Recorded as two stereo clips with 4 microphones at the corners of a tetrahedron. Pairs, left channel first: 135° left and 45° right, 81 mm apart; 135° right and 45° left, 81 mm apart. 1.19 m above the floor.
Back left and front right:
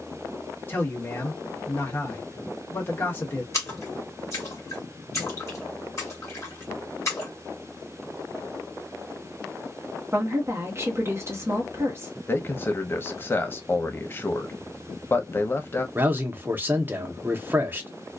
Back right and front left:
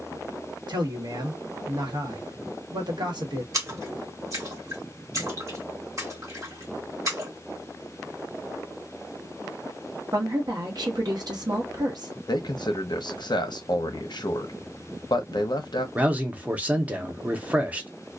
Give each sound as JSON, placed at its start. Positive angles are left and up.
{"t": 0.7, "sound": "a man speaking", "azimuth_deg": 70, "distance_m": 1.0}
{"t": 3.5, "sound": "a splash", "azimuth_deg": 85, "distance_m": 1.4}
{"t": 10.1, "sound": "a woman speaking", "azimuth_deg": 15, "distance_m": 1.0}
{"t": 12.3, "sound": "a man speaking", "azimuth_deg": -160, "distance_m": 0.6}
{"t": 15.9, "sound": "a man speaking", "azimuth_deg": -10, "distance_m": 0.7}